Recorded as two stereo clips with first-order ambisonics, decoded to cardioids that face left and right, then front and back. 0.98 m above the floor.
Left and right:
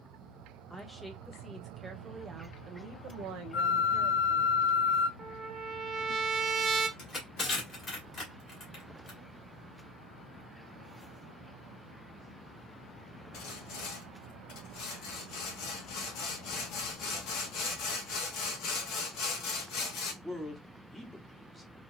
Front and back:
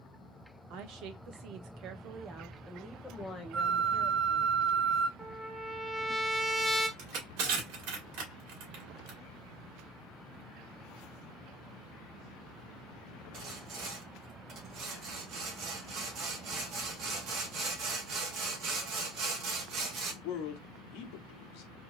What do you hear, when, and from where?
0.7 s a woman speaking: 175° left, 1.2 m; by 4.5 s 50° right, 1.2 m
3.5 s a flute: 120° left, 1.5 m
5.2 s a trumpet: 85° right, 0.7 m
7.0 s crushing: 160° left, 2 m
13.3 s sawing: 130° left, 1.8 m
20.2 s a man speaking: 5° left, 1.3 m